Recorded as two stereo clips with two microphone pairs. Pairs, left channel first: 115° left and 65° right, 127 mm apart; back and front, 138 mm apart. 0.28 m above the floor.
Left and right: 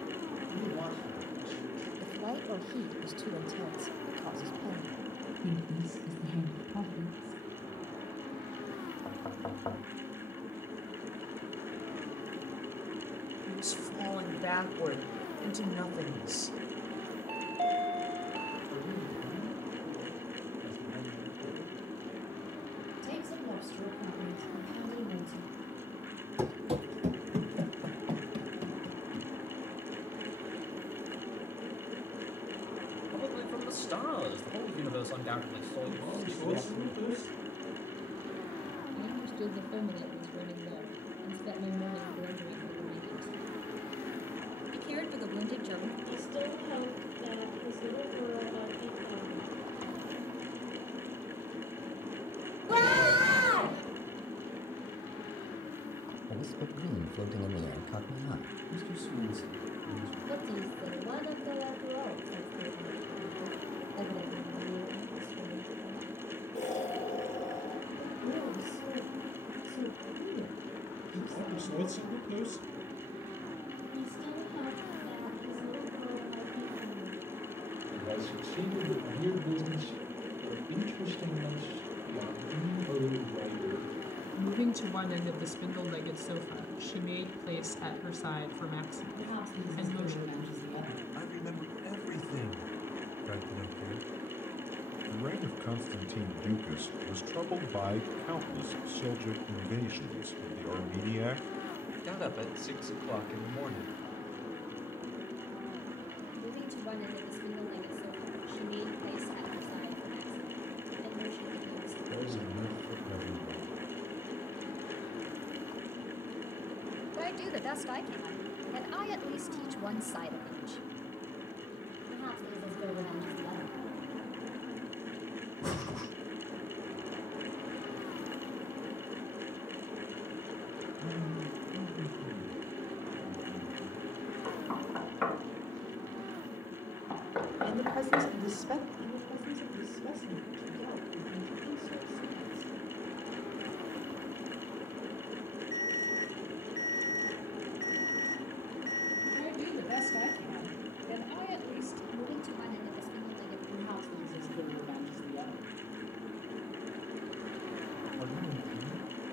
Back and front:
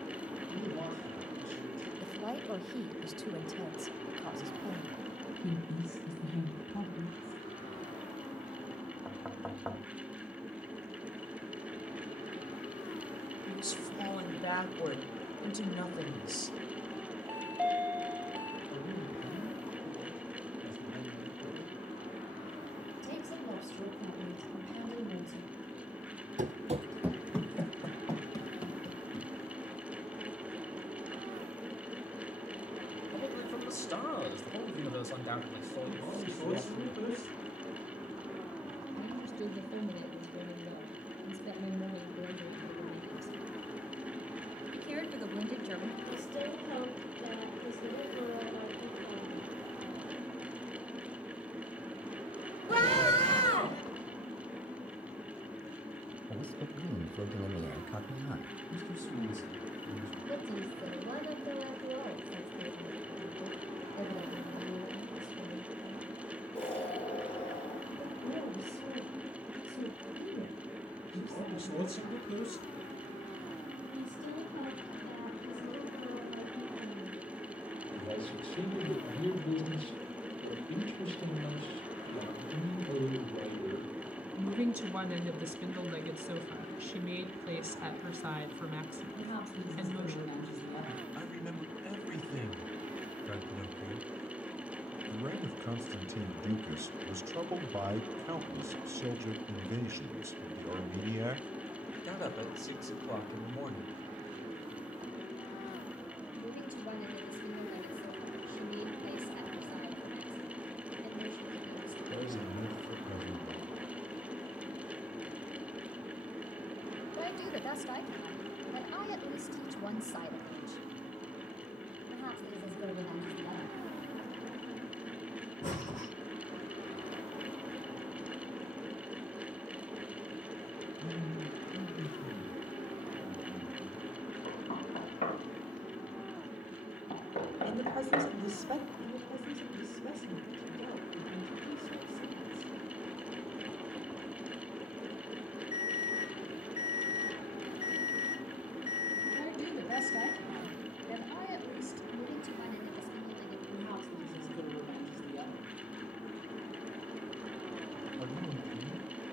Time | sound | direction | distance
0.5 | a man speaking | 160° right | 5 m
2.0 | a woman speaking | 85° right | 1.1 m
5.3 | a woman speaking | 150° right | 1.5 m
9.1 | knocking | 95° left | 1.1 m
13.4 | a woman speaking | 160° left | 1.1 m
17.3 | a chime | 75° right | 2.5 m
18.7 | a man speaking | 170° left | 8.5 m
23.0 | a woman speaking | 150° left | 7 m
26.4 | running footsteps | 10° left | 0.7 m
33.1 | a man speaking | 160° left | 1.5 m
35.9 | a man speaking | 150° left | 3.5 m
39.0 | a woman speaking | 115° right | 6.5 m
44.7 | a woman speaking | 75° right | 1.3 m
46.0 | a woman speaking | 155° left | 6 m
52.7 | a scream | 120° right | 6 m
56.3 | a man speaking | 105° left | 1.3 m
58.7 | a man speaking | 170° right | 7.5 m
60.3 | a woman speaking | 160° right | 8 m
66.5 | an explosion | 140° left | 2 m
67.9 | a woman speaking | 140° left | 9.5 m
71.1 | a man speaking | 135° left | 3.5 m
73.9 | a woman speaking | 165° right | 8.5 m
77.9 | a man speaking | 130° right | 6 m
84.4 | a woman speaking | 75° left | 1.4 m
89.2 | a woman speaking | 145° left | 5.5 m
91.2 | a man speaking | 110° left | 1.0 m
95.1 | a man speaking | 15° right | 0.9 m
102.0 | a man speaking | straight behind | 1.5 m
106.4 | a woman speaking | 170° right | 5 m
112.1 | a man speaking | 170° left | 4 m
117.2 | a woman speaking | 160° right | 1.0 m
122.1 | a woman speaking | 165° right | 8.5 m
125.6 | breathing | 155° right | 5 m
131.0 | a man speaking | 120° right | 7 m
134.4 | knocking | 155° right | 2.5 m
137.5 | a woman speaking | 30° right | 1.5 m
138.9 | a woman speaking | 175° left | 5.5 m
145.7 | an alarm | 145° right | 4 m
149.3 | a woman speaking | 120° left | 2.5 m
152.1 | a woman speaking | straight behind | 3.5 m
153.7 | a woman speaking | straight behind | 5 m
158.2 | a man speaking | 45° right | 1.2 m